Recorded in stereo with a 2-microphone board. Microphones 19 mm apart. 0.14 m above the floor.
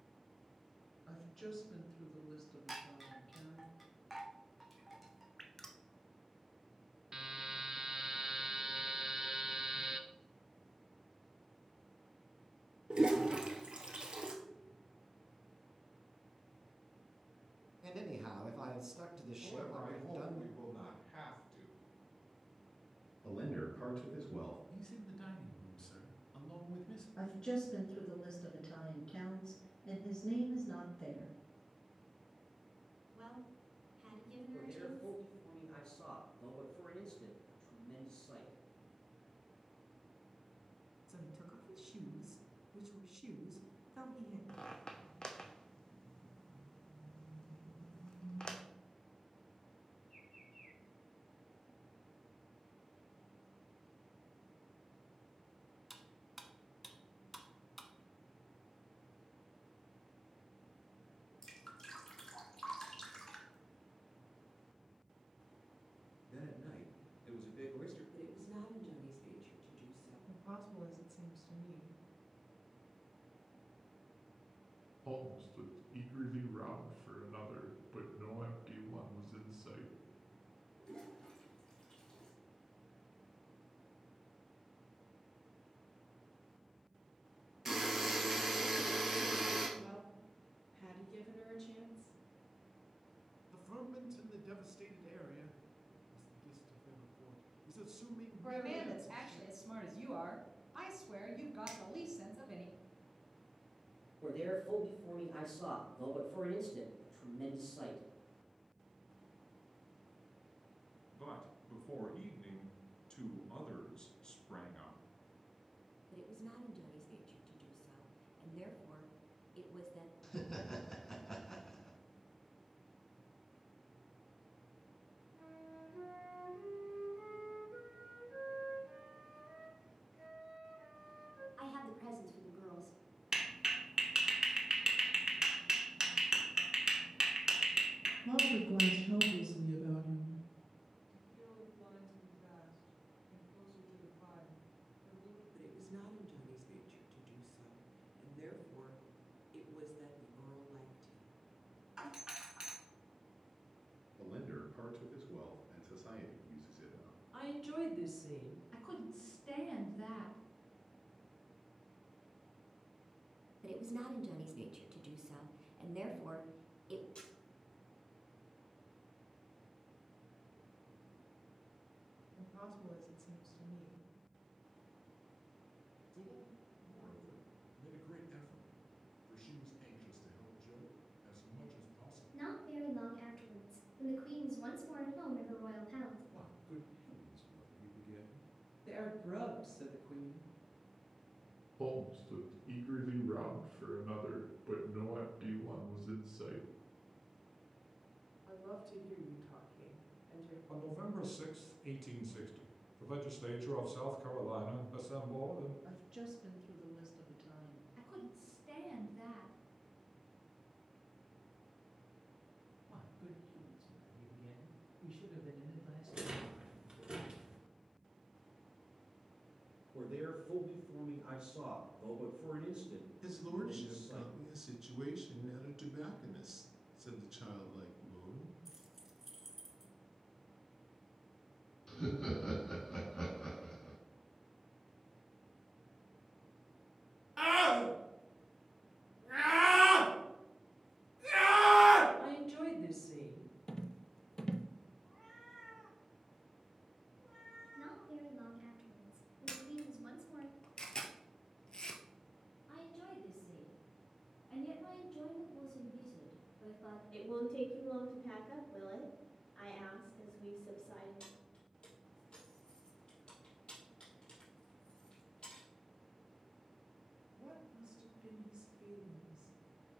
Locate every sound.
1.1 s a woman speaking: 10° left (ahead or behind), 2 m; by 3.7 s 30° left (ahead or behind), 3.5 m
2.7 s a chime: 5° right (ahead or behind), 1.7 m
5.4 s dripping: 25° left (ahead or behind), 0.8 m
7.1 s a buzzer: 20° right (ahead or behind), 0.6 m
12.9 s a toilet flushing: 60° right (ahead or behind), 1.2 m
17.8 s a man speaking: 25° right (ahead or behind), 1.2 m
19.4 s a man speaking: 25° left (ahead or behind), 3 m
23.2 s a man speaking: 55° left (ahead or behind), 3 m
24.7 s a man speaking: 40° left (ahead or behind), 1.6 m
27.2 s a woman speaking: 50° left (ahead or behind), 1.6 m
33.1 s a woman speaking: 40° right (ahead or behind), 1.8 m
34.5 s a man speaking: 40° left (ahead or behind), 3 m
41.1 s a woman speaking: 15° right (ahead or behind), 1.0 m
44.5 s a squeak: 40° left (ahead or behind), 0.9 m
50.1 s a bird: 40° left (ahead or behind), 3 m
55.9 s cutlery clinking: 5° left (ahead or behind), 0.9 m
61.4 s dripping: 35° left (ahead or behind), 1.8 m
66.3 s a man speaking: 50° left (ahead or behind), 2.5 m
68.1 s a woman speaking: centre (ahead or behind), 4 m
70.3 s a woman speaking: 5° left (ahead or behind), 1.3 m
75.0 s a man speaking: 20° right (ahead or behind), 1.7 m
80.8 s a toilet flushing: 40° left (ahead or behind), 3 m
87.7 s a buzzer: 20° right (ahead or behind), 2.5 m
89.8 s a woman speaking: 15° left (ahead or behind), 2.5 m
93.5 s a man speaking: 20° right (ahead or behind), 1.1 m
98.4 s a woman speaking: 10° right (ahead or behind), 1.3 m
101.7 s a finger snap: 60° right (ahead or behind), 1.7 m
104.2 s a man speaking: 20° left (ahead or behind), 3 m
111.1 s a man speaking: 45° left (ahead or behind), 1.5 m
116.1 s a woman speaking: 35° left (ahead or behind), 1.3 m
120.2 s laughter: 25° left (ahead or behind), 1.1 m
125.3 s a flute: 40° right (ahead or behind), 2 m
131.6 s a woman speaking: 15° left (ahead or behind), 1.5 m
133.3 s a clap: 25° right (ahead or behind), 1.2 m
138.2 s a woman speaking: 40° right (ahead or behind), 1.7 m
141.1 s a woman speaking: 5° left (ahead or behind), 3.5 m
145.5 s a woman speaking: centre (ahead or behind), 1.5 m
152.0 s a doorbell: 30° right (ahead or behind), 1.8 m
154.2 s a man speaking: 50° right (ahead or behind), 1.9 m
157.3 s a woman speaking: 5° left (ahead or behind), 1.9 m
158.7 s a woman speaking: 35° left (ahead or behind), 2 m
163.6 s a woman speaking: 30° right (ahead or behind), 1.1 m
167.2 s a camera shutter: 70° left (ahead or behind), 3 m
172.4 s a woman speaking: 20° left (ahead or behind), 1.5 m
176.1 s a man speaking: 35° left (ahead or behind), 2.0 m
182.3 s a woman speaking: 20° left (ahead or behind), 2.5 m
186.3 s a man speaking: 25° right (ahead or behind), 1.9 m
188.9 s a woman speaking: 20° left (ahead or behind), 3 m
191.8 s a man speaking: 20° right (ahead or behind), 1.4 m
198.5 s a woman speaking: centre (ahead or behind), 2.0 m
200.7 s a man speaking: 5° left (ahead or behind), 1.6 m
205.8 s a woman speaking: 35° right (ahead or behind), 1.9 m
208.0 s a woman speaking: 10° right (ahead or behind), 2.5 m
212.9 s a man speaking: 30° right (ahead or behind), 1.4 m
216.1 s a rattle: 50° right (ahead or behind), 2.5 m
219.9 s a man speaking: 65° right (ahead or behind), 2.5 m
223.2 s a man speaking: 20° right (ahead or behind), 1.5 m
228.7 s keys jangling: 15° right (ahead or behind), 1.1 m
231.9 s laughter: 35° left (ahead or behind), 2 m
237.4 s a scream: 10° right (ahead or behind), 1.8 m
242.2 s a woman speaking: 15° left (ahead or behind), 2.5 m
243.7 s a rattle: 40° left (ahead or behind), 0.5 m
245.1 s a cat meowing: 15° left (ahead or behind), 4 m
247.8 s a woman speaking: 40° right (ahead or behind), 1.9 m
249.5 s a camera shutter: 40° left (ahead or behind), 1.0 m
252.7 s a woman speaking: 25° left (ahead or behind), 1.4 m
257.1 s a woman speaking: 50° left (ahead or behind), 2.5 m
261.2 s keys jangling: 55° left (ahead or behind), 3 m
267.3 s a woman speaking: 60° right (ahead or behind), 2.5 m